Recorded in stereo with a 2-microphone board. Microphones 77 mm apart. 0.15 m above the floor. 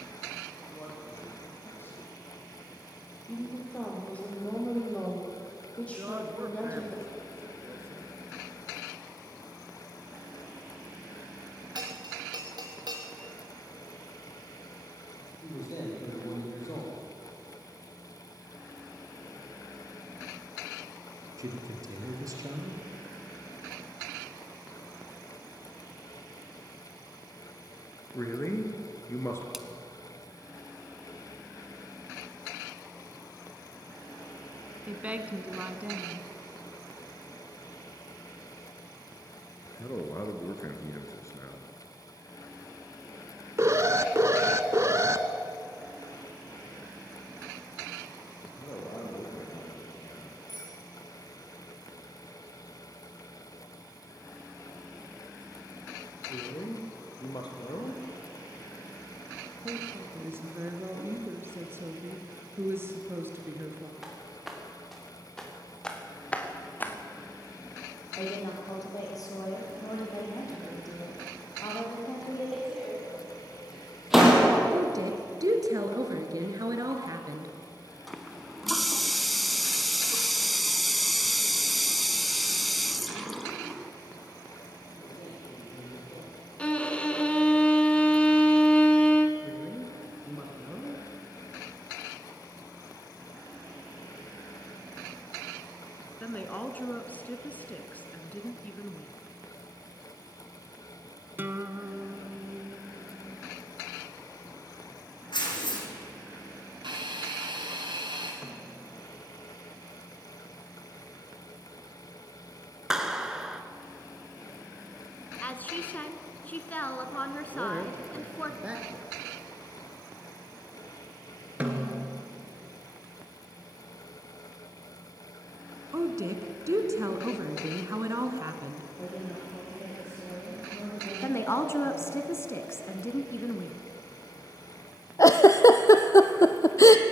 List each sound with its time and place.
0.7 s a man speaking: 30° left (ahead or behind), 6.5 m
3.3 s a woman speaking: 15° left (ahead or behind), 6 m
6.0 s a man speaking: 35° right (ahead or behind), 2.5 m
11.8 s a bell: 65° right (ahead or behind), 3 m
15.4 s a man speaking: 40° left (ahead or behind), 6 m
21.4 s a man speaking: 50° right (ahead or behind), 3.5 m
28.1 s a man speaking: 35° left (ahead or behind), 2.5 m
29.5 s a splash: 5° right (ahead or behind), 1.4 m
34.9 s a woman speaking: 20° right (ahead or behind), 1.4 m
39.6 s a man speaking: 40° left (ahead or behind), 1.9 m
43.6 s an alarm: 40° right (ahead or behind), 1.0 m
48.4 s a man speaking: 65° left (ahead or behind), 5.5 m
50.5 s a bicycle bell: 70° left (ahead or behind), 8 m
56.3 s a man speaking: 65° left (ahead or behind), 3.5 m
59.6 s a woman speaking: 30° right (ahead or behind), 2.5 m
64.0 s footsteps: 5° right (ahead or behind), 4.5 m; by 67.0 s 25° left (ahead or behind), 2.5 m
68.2 s a woman speaking: 50° left (ahead or behind), 6.5 m
72.5 s a door slam: 5° right (ahead or behind), 4.5 m
74.7 s a woman speaking: 50° right (ahead or behind), 2.5 m
78.1 s a running tap: centre (ahead or behind), 0.8 m
84.9 s a man speaking: 70° left (ahead or behind), 7.5 m
86.6 s a violin: 15° left (ahead or behind), 1.3 m
89.4 s a man speaking: centre (ahead or behind), 2 m
96.2 s a woman speaking: 20° left (ahead or behind), 1.4 m
101.4 s a guitar: 25° right (ahead or behind), 1.0 m
105.3 s tearing paper: 80° left, 3.5 m
106.8 s a hiss: 90° right, 5 m
108.4 s a snare drum: 5° right (ahead or behind), 2.5 m
112.9 s a clap: 10° right (ahead or behind), 1.4 m
115.4 s a woman speaking: 20° left (ahead or behind), 1.4 m
117.5 s a man speaking: 15° right (ahead or behind), 2.0 m
121.6 s a snare drum: 20° right (ahead or behind), 3 m
125.9 s a woman speaking: 40° right (ahead or behind), 1.8 m
129.0 s a woman speaking: 30° left (ahead or behind), 3.5 m
131.2 s a woman speaking: 35° left (ahead or behind), 1.6 m
135.2 s a giggle: 45° left (ahead or behind), 1.1 m